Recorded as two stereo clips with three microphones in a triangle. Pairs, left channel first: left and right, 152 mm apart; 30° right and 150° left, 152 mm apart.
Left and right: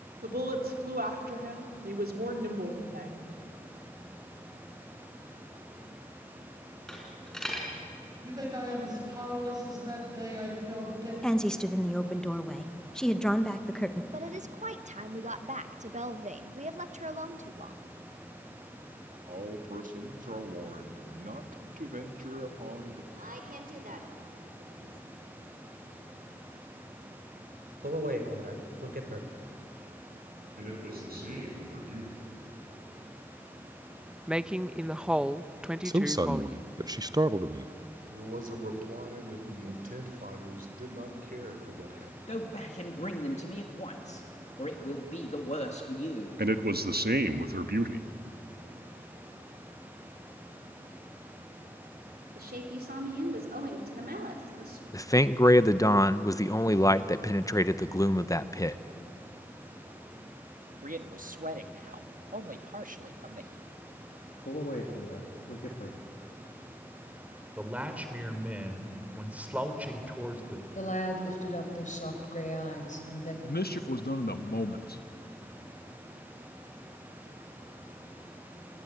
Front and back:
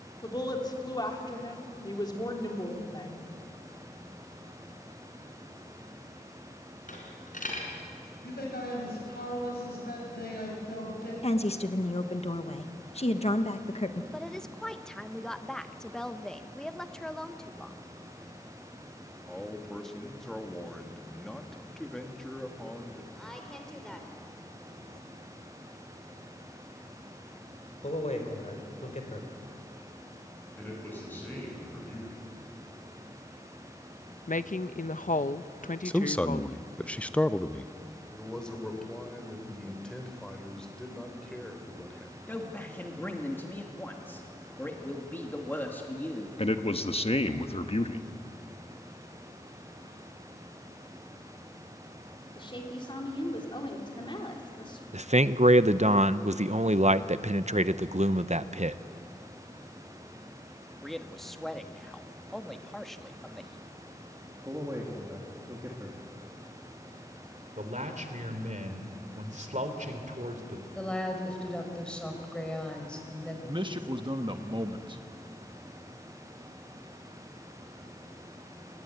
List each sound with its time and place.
0.2 s a woman speaking: 95° right, 3.5 m
6.9 s a dropped coin: 5° left, 5 m
8.2 s a man speaking: 25° right, 7.5 m
11.2 s a woman speaking: 5° left, 1.3 m
14.1 s a woman speaking: 115° right, 1.2 m
19.3 s a man speaking: 120° right, 2 m
23.1 s a woman speaking: 115° right, 3.5 m
27.8 s a man speaking: 75° right, 3.5 m
30.6 s a man speaking: 110° right, 9 m
34.3 s a woman speaking: 5° right, 0.7 m
35.9 s a man speaking: 105° right, 0.7 m
38.1 s a man speaking: 115° right, 3.5 m
42.3 s a man speaking: 45° left, 1.8 m
46.4 s a man speaking: 85° right, 1.2 m
52.4 s a woman speaking: 90° right, 3.5 m
54.9 s a man speaking: 150° left, 0.7 m
60.8 s a man speaking: 120° right, 1.2 m
64.5 s a man speaking: 80° left, 2 m
67.6 s a man speaking: 170° right, 3 m
70.8 s a woman speaking: 55° left, 4 m
73.4 s a man speaking: 90° left, 1.0 m